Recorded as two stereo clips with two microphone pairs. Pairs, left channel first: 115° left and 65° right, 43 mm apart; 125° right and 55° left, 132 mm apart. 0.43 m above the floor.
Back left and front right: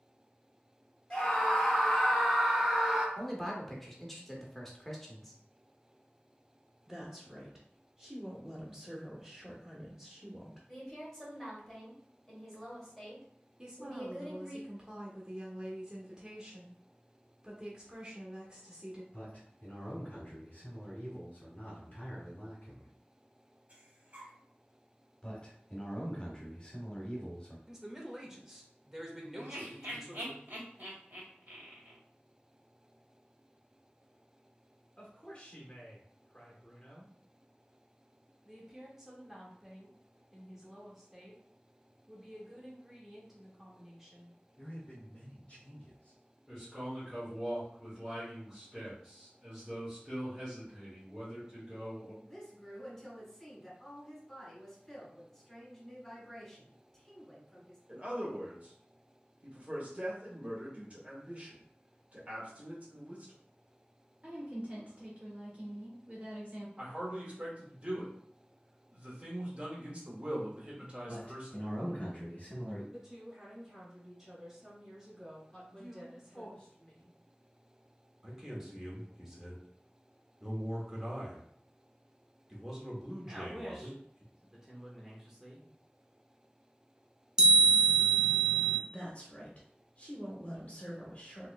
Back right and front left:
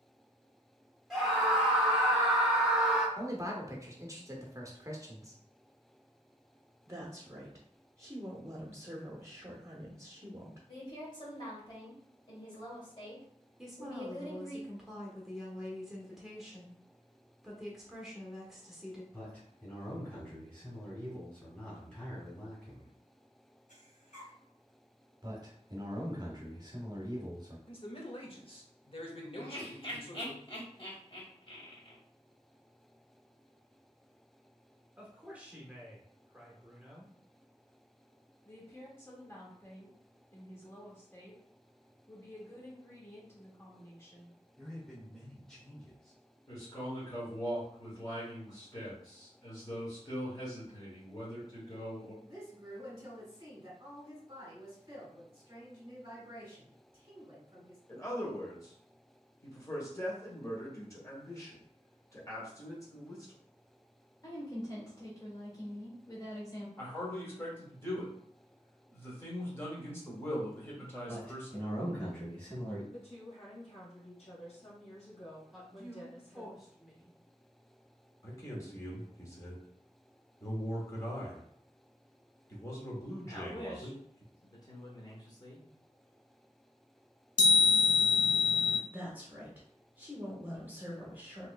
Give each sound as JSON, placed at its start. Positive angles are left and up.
{"t": 1.1, "sound": "a scream", "azimuth_deg": 130, "distance_m": 1.2}
{"t": 3.2, "sound": "a man speaking", "azimuth_deg": 40, "distance_m": 0.8}
{"t": 6.9, "sound": "a woman speaking", "azimuth_deg": 10, "distance_m": 0.9}
{"t": 10.7, "sound": "a woman speaking", "azimuth_deg": -165, "distance_m": 1.9}
{"t": 13.6, "sound": "a woman speaking", "azimuth_deg": -25, "distance_m": 1.0}
{"t": 19.1, "sound": "a man speaking", "azimuth_deg": 155, "distance_m": 2.0}
{"t": 23.7, "sound": "breathing", "azimuth_deg": -120, "distance_m": 2.0}
{"t": 25.2, "sound": "a man speaking", "azimuth_deg": 70, "distance_m": 1.0}
{"t": 27.7, "sound": "a man speaking", "azimuth_deg": -140, "distance_m": 1.1}
{"t": 29.3, "sound": "laughter", "azimuth_deg": -85, "distance_m": 2.0}
{"t": 35.0, "sound": "a man speaking", "azimuth_deg": 115, "distance_m": 0.8}
{"t": 38.5, "sound": "a woman speaking", "azimuth_deg": -125, "distance_m": 0.9}
{"t": 44.6, "sound": "a man speaking", "azimuth_deg": 150, "distance_m": 1.0}
{"t": 46.5, "sound": "a man speaking", "azimuth_deg": -140, "distance_m": 1.6}
{"t": 52.2, "sound": "a woman speaking", "azimuth_deg": 40, "distance_m": 1.5}
{"t": 57.9, "sound": "a man speaking", "azimuth_deg": -75, "distance_m": 1.7}
{"t": 64.2, "sound": "a woman speaking", "azimuth_deg": -80, "distance_m": 1.7}
{"t": 66.8, "sound": "a man speaking", "azimuth_deg": -65, "distance_m": 1.4}
{"t": 71.1, "sound": "a man speaking", "azimuth_deg": 150, "distance_m": 1.7}
{"t": 72.9, "sound": "a woman speaking", "azimuth_deg": -145, "distance_m": 1.9}
{"t": 75.5, "sound": "a woman speaking", "azimuth_deg": 135, "distance_m": 1.1}
{"t": 78.2, "sound": "a man speaking", "azimuth_deg": -120, "distance_m": 1.1}
{"t": 83.2, "sound": "a man speaking", "azimuth_deg": -130, "distance_m": 0.8}
{"t": 87.4, "sound": "a chime", "azimuth_deg": -135, "distance_m": 0.8}
{"t": 88.9, "sound": "a woman speaking", "azimuth_deg": 115, "distance_m": 1.0}